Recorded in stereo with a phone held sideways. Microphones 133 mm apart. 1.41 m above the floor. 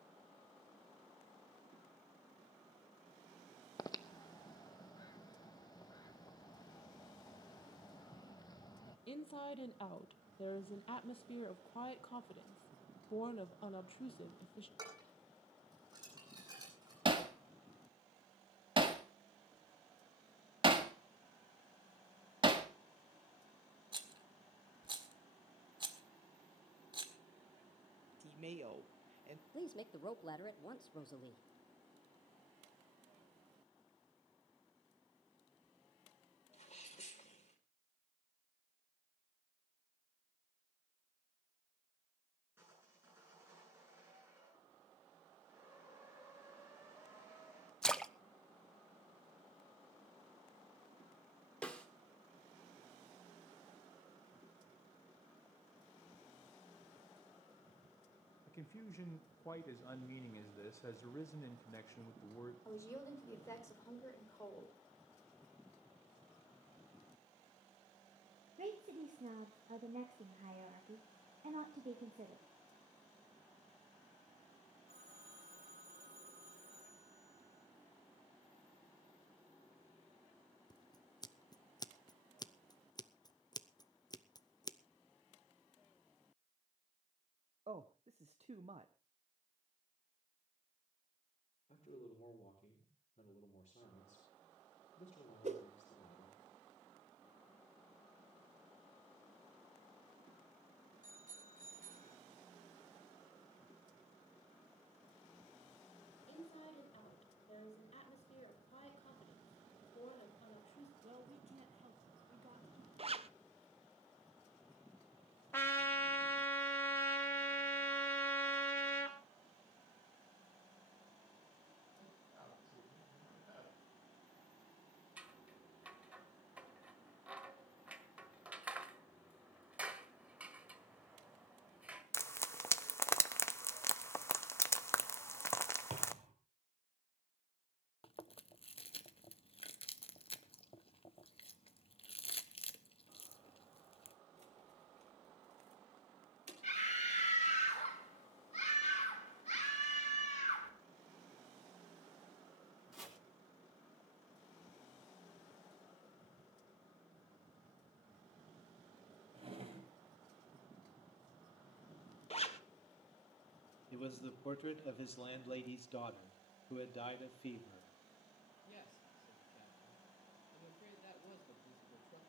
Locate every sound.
3.8 s breathing: 30° left (ahead or behind), 0.7 m
9.1 s a woman speaking: 45° left (ahead or behind), 1.0 m
14.8 s dishes clattering: 30° right (ahead or behind), 9.5 m
17.1 s hammering: 40° right (ahead or behind), 1.8 m
23.9 s a rattle: 35° right (ahead or behind), 1.7 m
28.2 s a woman speaking: 55° right (ahead or behind), 1.0 m
29.5 s a woman speaking: 35° left (ahead or behind), 0.9 m
36.5 s a sneeze: 55° left (ahead or behind), 4 m
42.6 s sawing: 15° right (ahead or behind), 9 m
47.8 s a splash: 5° left (ahead or behind), 0.7 m
51.6 s a snare drum: 10° left (ahead or behind), 2 m
58.5 s a man speaking: 20° left (ahead or behind), 1.2 m
62.6 s a woman speaking: 20° left (ahead or behind), 4 m
68.6 s a woman speaking: 70° right (ahead or behind), 2.0 m
74.9 s a phone ringing: 45° left (ahead or behind), 6 m
80.7 s scissors: 30° left (ahead or behind), 0.6 m
87.7 s a man speaking: 55° right (ahead or behind), 1.0 m
91.7 s a man speaking: 55° left (ahead or behind), 4 m
95.4 s a whoosh: 65° right (ahead or behind), 3.5 m
101.0 s a bicycle bell: 80° right, 7 m
106.3 s a woman speaking: 55° left (ahead or behind), 6.5 m
111.0 s a woman speaking: 55° right (ahead or behind), 3 m
113.0 s a zipper: 50° right (ahead or behind), 0.8 m
115.5 s a trumpet: 15° left (ahead or behind), 2.5 m
121.9 s a man speaking: 5° right (ahead or behind), 9 m
125.2 s scissors: 10° right (ahead or behind), 1.5 m
132.1 s frying: 20° left (ahead or behind), 0.6 m
135.9 s a thud: 60° right (ahead or behind), 2.5 m
138.0 s chewing: 45° left (ahead or behind), 0.7 m
144.3 s keys jangling: 60° right (ahead or behind), 3.5 m
146.6 s a scream: 50° left (ahead or behind), 5.5 m
152.9 s chopping: centre (ahead or behind), 4.5 m
159.3 s a drawer: 50° right (ahead or behind), 3 m
162.3 s a zipper: 50° left (ahead or behind), 1.1 m
163.9 s a man speaking: 50° left (ahead or behind), 1.8 m
168.7 s a man speaking: 75° left (ahead or behind), 3 m